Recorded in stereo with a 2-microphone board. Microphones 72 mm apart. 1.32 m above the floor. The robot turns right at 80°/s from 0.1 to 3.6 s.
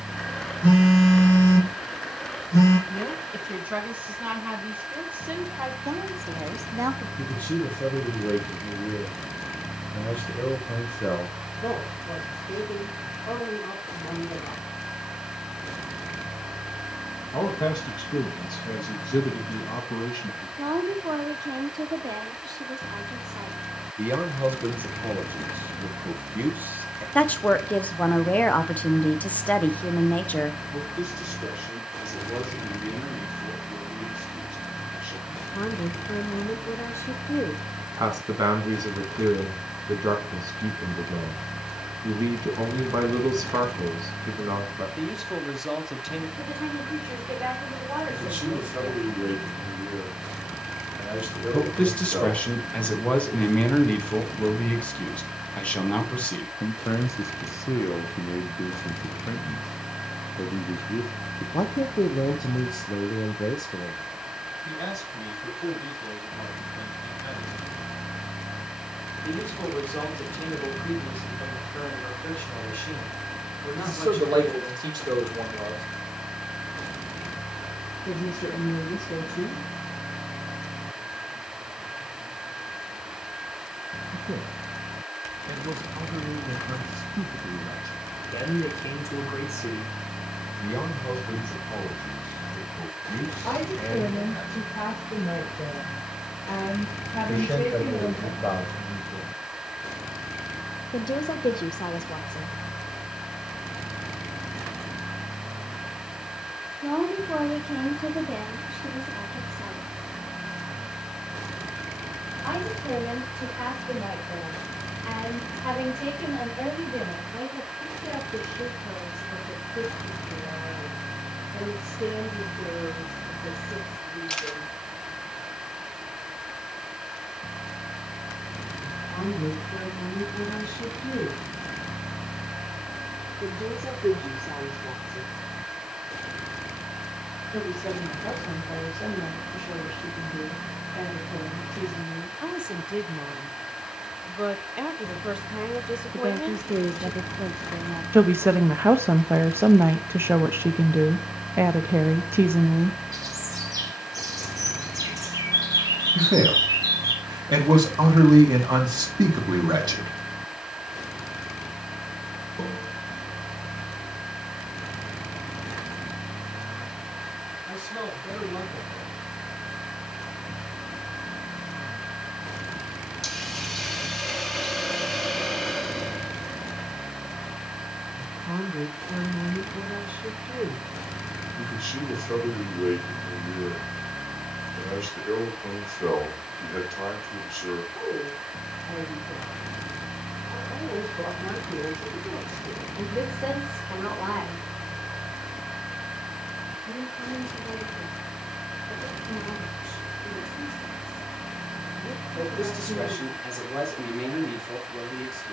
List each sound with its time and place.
0.6 s a phone buzzing: 30° right, 3 m; by 2.8 s 145° left, 3 m
2.9 s a woman speaking: 145° left, 1.4 m; by 5.8 s 160° right, 1.4 m
5.8 s a woman speaking: 45° right (ahead or behind), 0.7 m
7.2 s a man speaking: 25° left (ahead or behind), 1.1 m
11.6 s a man speaking: 65° left (ahead or behind), 3 m
17.3 s a man speaking: 80° left, 1.3 m
20.6 s a woman speaking: 65° right (ahead or behind), 0.9 m
24.0 s a man speaking: 25° right (ahead or behind), 1.1 m
27.1 s a woman speaking: 20° left (ahead or behind), 0.6 m
30.7 s a man speaking: 15° right (ahead or behind), 4 m
35.3 s a woman speaking: 40° left (ahead or behind), 0.8 m
38.0 s a man speaking: 65° right (ahead or behind), 1.6 m
45.0 s a man speaking: 5° right (ahead or behind), 0.7 m
46.4 s a woman speaking: 20° right (ahead or behind), 4 m
48.1 s a man speaking: 20° right (ahead or behind), 2.5 m
51.5 s a man speaking: 20° left (ahead or behind), 1.3 m
56.6 s a man speaking: 45° left (ahead or behind), 1.0 m
61.5 s a man speaking: 65° left (ahead or behind), 0.6 m
64.6 s a man speaking: 55° left (ahead or behind), 4.5 m
69.2 s a man speaking: 30° left (ahead or behind), 3.5 m
73.8 s a man speaking: 80° right, 1.8 m
78.0 s a woman speaking: 75° left (ahead or behind), 1.2 m
84.1 s a man speaking: 65° right (ahead or behind), 0.6 m
88.3 s a man speaking: 45° left (ahead or behind), 2 m
90.6 s a man speaking: 20° left (ahead or behind), 5.5 m
93.4 s a woman speaking: 45° left (ahead or behind), 5 m
97.3 s a man speaking: 20° left (ahead or behind), 5.5 m
100.9 s a woman speaking: 80° left, 0.7 m
106.8 s a woman speaking: 10° right (ahead or behind), 0.7 m
112.4 s a woman speaking: 5° right (ahead or behind), 6 m
117.3 s a woman speaking: 15° right (ahead or behind), 2 m
124.3 s a camera shutter: 10° left (ahead or behind), 0.6 m
128.8 s a woman speaking: 85° left, 3 m
133.4 s a woman speaking: 20° right (ahead or behind), 3.5 m
137.5 s a woman speaking: 5° right (ahead or behind), 4 m
142.4 s a woman speaking: 15° right (ahead or behind), 0.7 m
146.1 s a woman speaking: 65° right (ahead or behind), 0.5 m
148.1 s a woman speaking: 35° right (ahead or behind), 0.5 m
153.1 s a bird: 55° right (ahead or behind), 1.0 m
156.2 s a man speaking: 75° right (ahead or behind), 1.7 m
162.6 s a snare drum: 50° left (ahead or behind), 3.5 m
167.7 s a man speaking: 10° right (ahead or behind), 5.5 m
173.2 s a hiss: 5° left (ahead or behind), 0.9 m
178.2 s a woman speaking: 20° right (ahead or behind), 0.9 m
181.6 s a man speaking: centre (ahead or behind), 5.5 m
187.9 s a woman speaking: 10° right (ahead or behind), 6 m
193.0 s a woman speaking: 15° right (ahead or behind), 3 m
196.8 s a woman speaking: 10° right (ahead or behind), 4 m
202.3 s a man speaking: 5° left (ahead or behind), 5.5 m